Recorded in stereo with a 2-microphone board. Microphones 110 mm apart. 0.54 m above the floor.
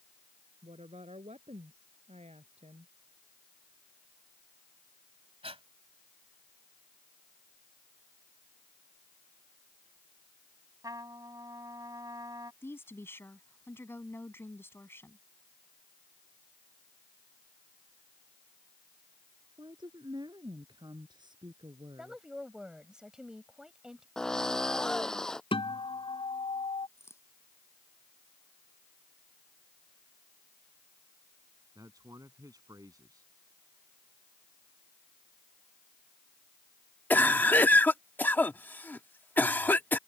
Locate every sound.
0.6 s a woman speaking: 80° right
5.4 s breathing: 65° right (ahead or behind)
10.8 s a trumpet: 35° right (ahead or behind)
12.6 s a woman speaking: 20° left (ahead or behind)
19.6 s a woman speaking: 45° right (ahead or behind)
22.0 s a woman speaking: 5° right (ahead or behind)
24.2 s a drill: 5° left (ahead or behind)
25.5 s a guitar: 55° left (ahead or behind)
27.0 s a crack: 25° left (ahead or behind)
31.8 s a man speaking: 35° right (ahead or behind)
37.1 s a cough: 15° left (ahead or behind)